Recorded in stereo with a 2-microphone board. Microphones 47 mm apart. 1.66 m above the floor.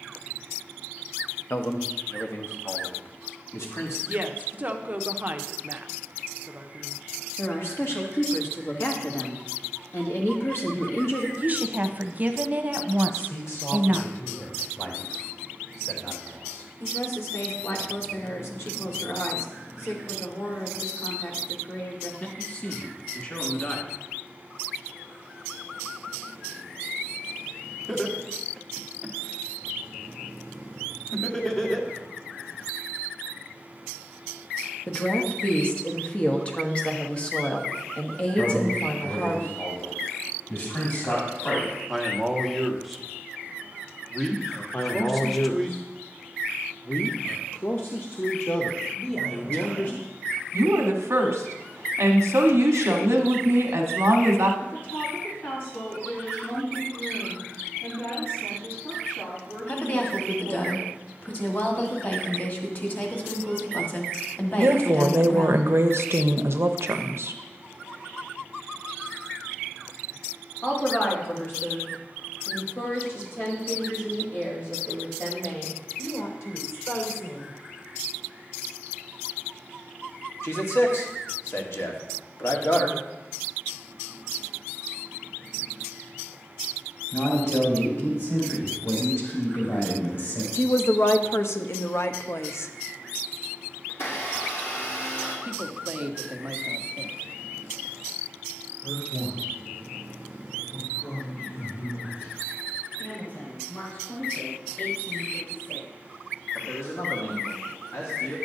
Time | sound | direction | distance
1.5 | a man speaking | 50° left (ahead or behind) | 0.8 m
4.1 | a woman speaking | 30° right (ahead or behind) | 0.7 m
7.4 | a woman speaking | 60° left (ahead or behind) | 1.7 m
11.4 | a woman speaking | 35° right (ahead or behind) | 0.7 m
13.1 | a man speaking | 70° left (ahead or behind) | 3 m
16.8 | a woman speaking | 60° left (ahead or behind) | 1.7 m
22.2 | a man speaking | 30° left (ahead or behind) | 1.6 m
27.9 | laughter | 15° left (ahead or behind) | 1.6 m
34.9 | a woman speaking | 25° left (ahead or behind) | 1.2 m
38.4 | a man speaking | 45° left (ahead or behind) | 2 m
41.9 | a man speaking | centre (ahead or behind) | 1.2 m
44.7 | a man speaking | 45° left (ahead or behind) | 0.7 m
48.9 | a woman speaking | 30° left (ahead or behind) | 2 m
50.5 | a woman speaking | 70° right (ahead or behind) | 1.1 m
54.6 | a woman speaking | 55° left (ahead or behind) | 4.5 m
59.7 | a woman speaking | 35° left (ahead or behind) | 1.5 m
64.6 | a woman speaking | 55° right (ahead or behind) | 0.7 m
70.6 | a woman speaking | 55° left (ahead or behind) | 3.5 m
76.0 | a woman speaking | 65° left (ahead or behind) | 2.5 m
80.4 | a man speaking | 60° left (ahead or behind) | 1.4 m
87.1 | a man speaking | 55° left (ahead or behind) | 4 m
90.5 | a woman speaking | 65° left (ahead or behind) | 0.7 m
93.9 | a blender | 60° left (ahead or behind) | 1.9 m
95.5 | a man speaking | 25° right (ahead or behind) | 0.8 m
98.8 | a man speaking | 75° left (ahead or behind) | 3 m
103.0 | a woman speaking | 45° left (ahead or behind) | 4 m
106.5 | a man speaking | 70° left (ahead or behind) | 1.5 m